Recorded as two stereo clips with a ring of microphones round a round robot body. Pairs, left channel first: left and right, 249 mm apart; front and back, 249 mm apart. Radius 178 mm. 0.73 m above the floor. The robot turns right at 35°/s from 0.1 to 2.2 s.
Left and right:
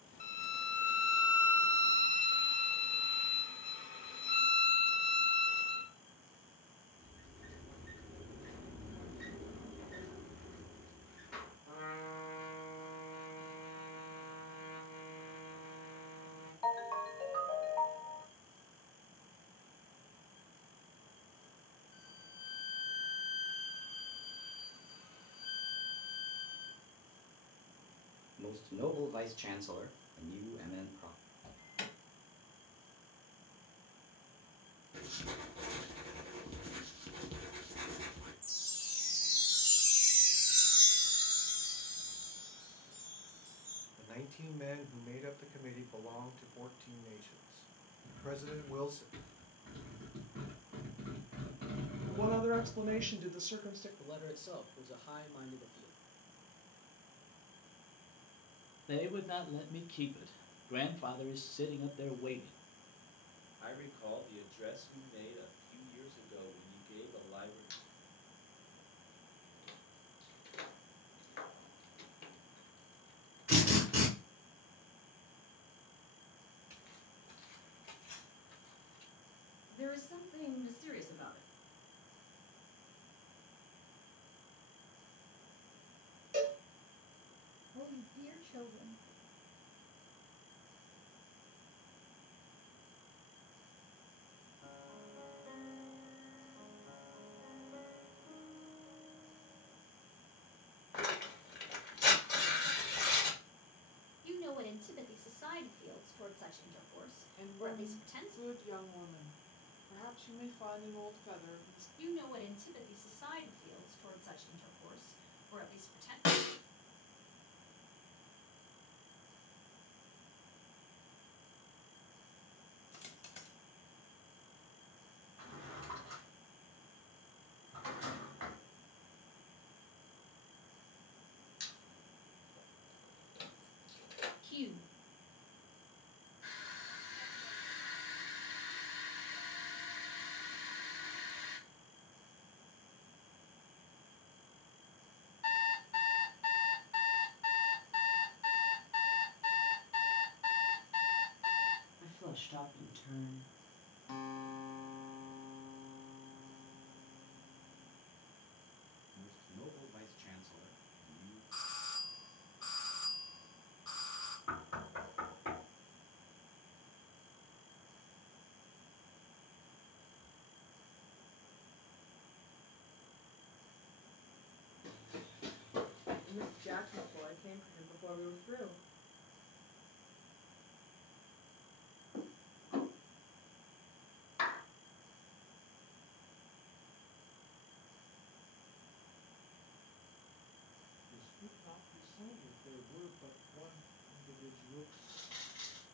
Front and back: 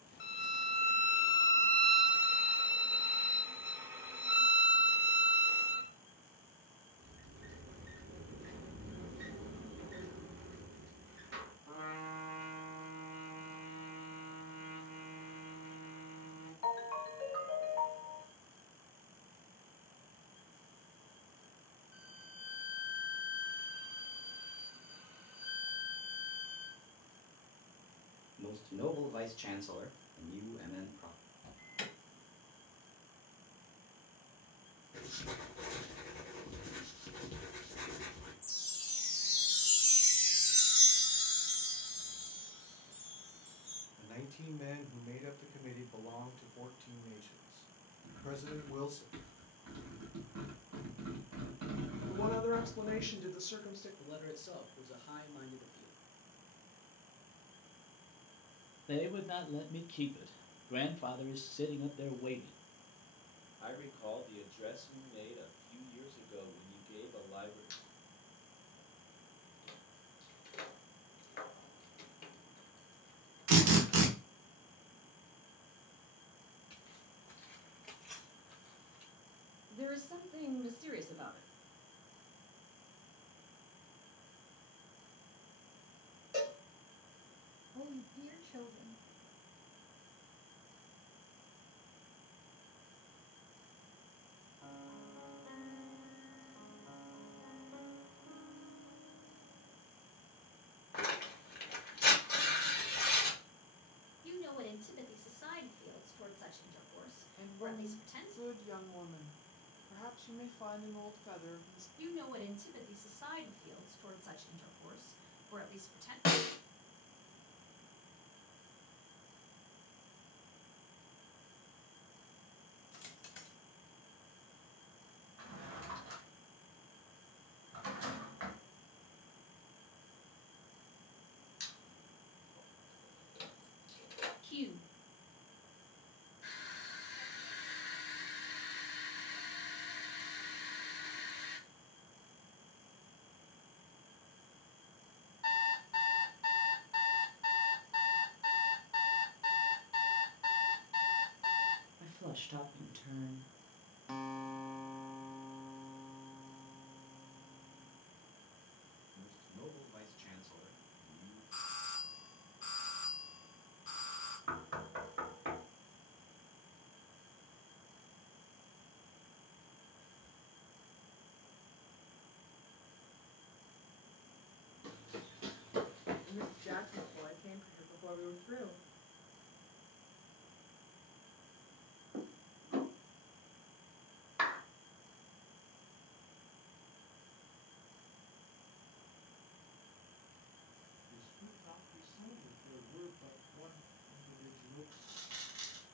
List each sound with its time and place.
0.2 s a violin: 30° left, 0.5 m; by 5.9 s 100° left, 0.5 m
7.0 s a sliding door: 175° left, 0.7 m
11.7 s a trumpet: 145° right, 0.6 m
16.6 s a ringtone: 15° left, 0.9 m
21.9 s a violin: 95° left, 0.7 m
28.4 s a man speaking: 45° right, 0.7 m
31.4 s an alarm: 35° left, 1.3 m
34.9 s writing: 40° right, 0.8 m
38.4 s a chime: 65° right, 1.1 m
44.0 s a man speaking: 10° left, 0.7 m
48.0 s cutlery clinking: 150° right, 0.5 m
52.1 s a woman speaking: 35° right, 0.6 m
54.0 s a man speaking: 25° left, 0.7 m
58.9 s a man speaking: 50° left, 0.5 m
63.6 s a man speaking: 60° left, 1.0 m
67.7 s a squeak: 50° left, 0.6 m
73.5 s a drill: 175° right, 0.6 m
76.7 s footsteps: 30° right, 0.7 m; by 79.1 s 95° left, 1.7 m
79.7 s a woman speaking: 110° left, 0.9 m
86.3 s a cowbell: 115° right, 1.0 m
87.7 s a woman speaking: 90° right, 1.2 m
94.6 s a piano: 105° left, 1.5 m
100.9 s tearing paper: 45° left, 1.3 m
104.2 s a woman speaking: 35° left, 1.0 m
107.4 s a woman speaking: 55° left, 0.6 m
112.0 s a woman speaking: 100° left, 1.8 m
116.2 s a snare drum: 50° left, 0.9 m
122.9 s a dropped coin: 30° left, 0.8 m
125.4 s a drawer: 160° right, 0.7 m
131.6 s a squeak: 45° left, 1.3 m
134.4 s a woman speaking: 35° left, 1.0 m
136.4 s crushing: 45° left, 0.6 m
145.4 s an alarm clock: 75° left, 1.2 m
152.0 s a woman speaking: 145° left, 0.7 m
154.1 s a guitar: 95° left, 0.5 m
159.1 s a man speaking: 85° left, 1.8 m
161.5 s a doorbell: 30° left, 1.0 m
164.5 s knocking: 145° left, 1.3 m
170.0 s whispering: 35° left, 1.0 m
174.8 s running footsteps: 165° left, 1.5 m; by 177.2 s 45° right, 0.6 m
176.2 s a woman speaking: 25° left, 1.4 m
182.1 s dishes clattering: 130° left, 1.2 m
184.4 s a clap: 95° left, 1.6 m
191.1 s a man speaking: 45° left, 1.5 m
194.9 s crumpling: 175° left, 0.9 m